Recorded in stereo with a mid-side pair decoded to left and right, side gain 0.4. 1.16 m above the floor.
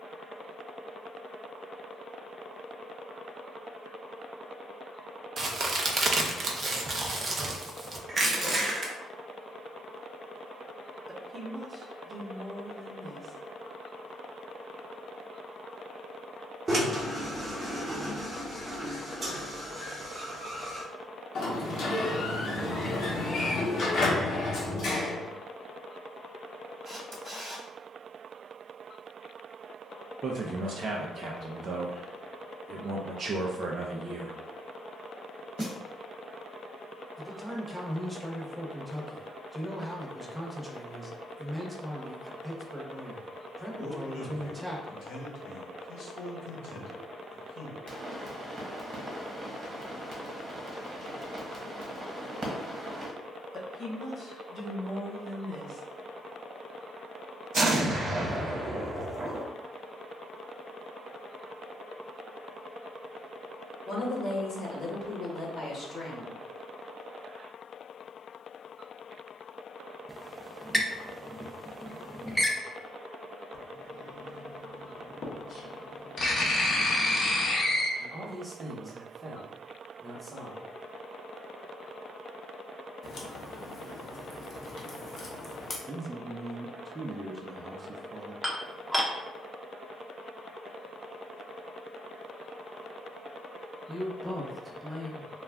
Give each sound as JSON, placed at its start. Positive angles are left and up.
{"t": 5.4, "sound": "a crack", "azimuth_deg": -45, "distance_m": 0.5}
{"t": 8.1, "sound": "crushing", "azimuth_deg": -40, "distance_m": 0.7}
{"t": 11.1, "sound": "a woman speaking", "azimuth_deg": -20, "distance_m": 0.9}
{"t": 16.7, "sound": "a drill", "azimuth_deg": -35, "distance_m": 1.0}
{"t": 21.4, "sound": "a sliding door", "azimuth_deg": 55, "distance_m": 0.8}
{"t": 26.9, "sound": "a camera shutter", "azimuth_deg": -30, "distance_m": 1.3}
{"t": 30.2, "sound": "a man speaking", "azimuth_deg": -45, "distance_m": 0.5}
{"t": 35.6, "sound": "a snare drum", "azimuth_deg": 0, "distance_m": 1.0}
{"t": 37.2, "sound": "a man speaking", "azimuth_deg": 0, "distance_m": 0.9}
{"t": 43.8, "sound": "a man speaking", "azimuth_deg": 70, "distance_m": 1.0}
{"t": 47.9, "sound": "a pop", "azimuth_deg": -35, "distance_m": 1.4}
{"t": 53.5, "sound": "a woman speaking", "azimuth_deg": 55, "distance_m": 1.2}
{"t": 57.5, "sound": "an explosion", "azimuth_deg": -50, "distance_m": 0.7}
{"t": 63.9, "sound": "a woman speaking", "azimuth_deg": 55, "distance_m": 1.1}
{"t": 70.1, "sound": "a squeak", "azimuth_deg": -5, "distance_m": 0.5}
{"t": 73.5, "sound": "writing", "azimuth_deg": 50, "distance_m": 0.8}
{"t": 78.0, "sound": "a man speaking", "azimuth_deg": -15, "distance_m": 1.2}
{"t": 83.0, "sound": "a crack", "azimuth_deg": 50, "distance_m": 0.7}
{"t": 85.9, "sound": "a man speaking", "azimuth_deg": -30, "distance_m": 0.6}
{"t": 88.4, "sound": "dishes clattering", "azimuth_deg": 0, "distance_m": 0.7}
{"t": 93.9, "sound": "a woman speaking", "azimuth_deg": 10, "distance_m": 1.0}